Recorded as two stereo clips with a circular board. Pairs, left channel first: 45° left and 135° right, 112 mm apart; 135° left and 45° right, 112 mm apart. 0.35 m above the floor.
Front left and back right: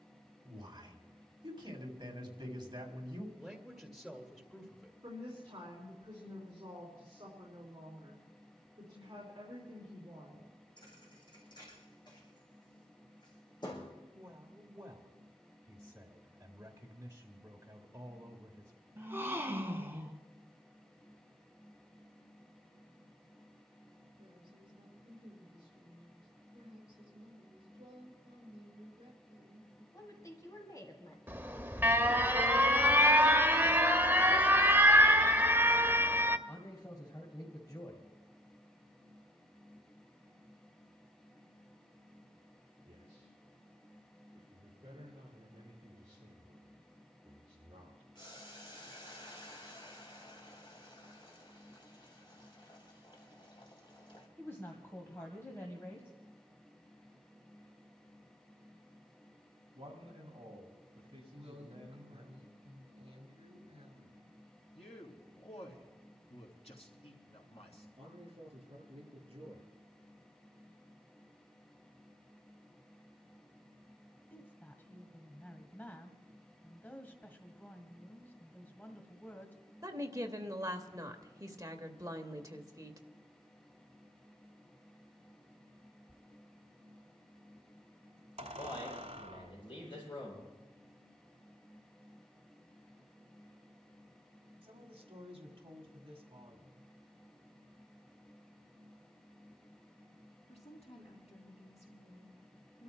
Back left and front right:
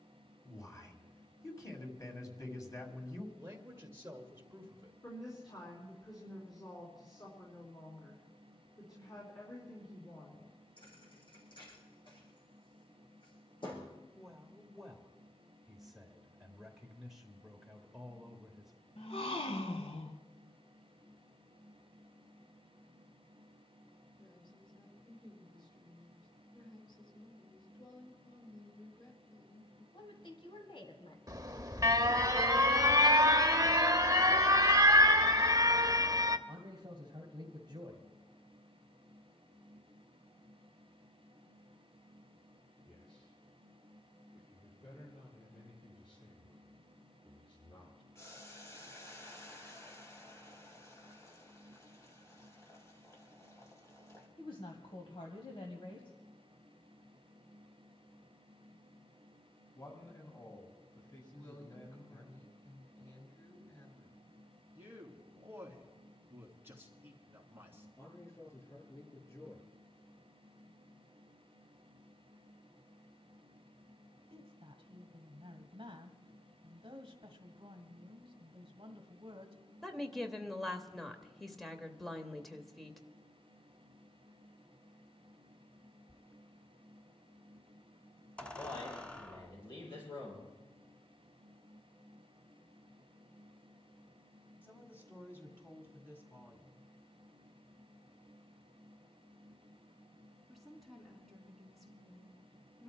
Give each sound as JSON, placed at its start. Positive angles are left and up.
{"t": 0.5, "sound": "a man speaking", "azimuth_deg": -170, "distance_m": 2.5}
{"t": 3.4, "sound": "a man speaking", "azimuth_deg": -45, "distance_m": 1.5}
{"t": 5.0, "sound": "a woman speaking", "azimuth_deg": 180, "distance_m": 4.0}
{"t": 10.8, "sound": "a thud", "azimuth_deg": 95, "distance_m": 5.5}
{"t": 14.2, "sound": "a man speaking", "azimuth_deg": -130, "distance_m": 1.1}
{"t": 19.0, "sound": "a gasp", "azimuth_deg": 155, "distance_m": 1.2}
{"t": 24.2, "sound": "a woman speaking", "azimuth_deg": -175, "distance_m": 5.0}
{"t": 29.9, "sound": "a woman speaking", "azimuth_deg": 100, "distance_m": 2.0}
{"t": 31.3, "sound": "an alarm", "azimuth_deg": -75, "distance_m": 0.8}
{"t": 36.5, "sound": "a man speaking", "azimuth_deg": -5, "distance_m": 2.5}
{"t": 42.9, "sound": "a man speaking", "azimuth_deg": 170, "distance_m": 7.0}
{"t": 48.1, "sound": "boiling", "azimuth_deg": 75, "distance_m": 2.5}
{"t": 54.4, "sound": "a woman speaking", "azimuth_deg": 110, "distance_m": 1.7}
{"t": 59.8, "sound": "a man speaking", "azimuth_deg": -175, "distance_m": 6.5}
{"t": 61.3, "sound": "a woman speaking", "azimuth_deg": -170, "distance_m": 5.5}
{"t": 64.8, "sound": "a man speaking", "azimuth_deg": 25, "distance_m": 3.0}
{"t": 68.0, "sound": "a man speaking", "azimuth_deg": -165, "distance_m": 5.5}
{"t": 74.3, "sound": "a woman speaking", "azimuth_deg": -25, "distance_m": 1.7}
{"t": 79.8, "sound": "a woman speaking", "azimuth_deg": -135, "distance_m": 1.0}
{"t": 86.1, "sound": "a squeak", "azimuth_deg": -145, "distance_m": 1.0}
{"t": 88.6, "sound": "a man speaking", "azimuth_deg": 85, "distance_m": 9.5}
{"t": 94.6, "sound": "a woman speaking", "azimuth_deg": -160, "distance_m": 1.7}
{"t": 100.5, "sound": "a woman speaking", "azimuth_deg": 45, "distance_m": 4.5}